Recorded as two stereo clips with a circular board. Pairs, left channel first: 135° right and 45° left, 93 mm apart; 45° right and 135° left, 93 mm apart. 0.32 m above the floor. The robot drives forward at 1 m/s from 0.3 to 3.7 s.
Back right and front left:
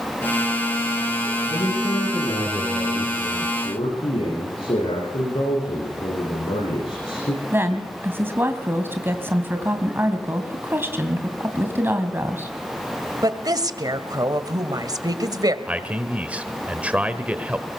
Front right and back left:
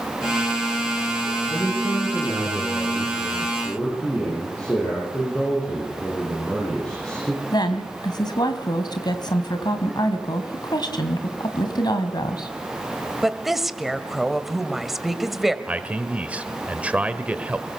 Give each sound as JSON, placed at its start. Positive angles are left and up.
{"t": 1.5, "sound": "a man speaking", "azimuth_deg": -110, "distance_m": 9.0}
{"t": 7.5, "sound": "a woman speaking", "azimuth_deg": -15, "distance_m": 2.0}
{"t": 13.2, "sound": "a woman speaking", "azimuth_deg": 45, "distance_m": 1.4}
{"t": 15.7, "sound": "a man speaking", "azimuth_deg": 90, "distance_m": 1.2}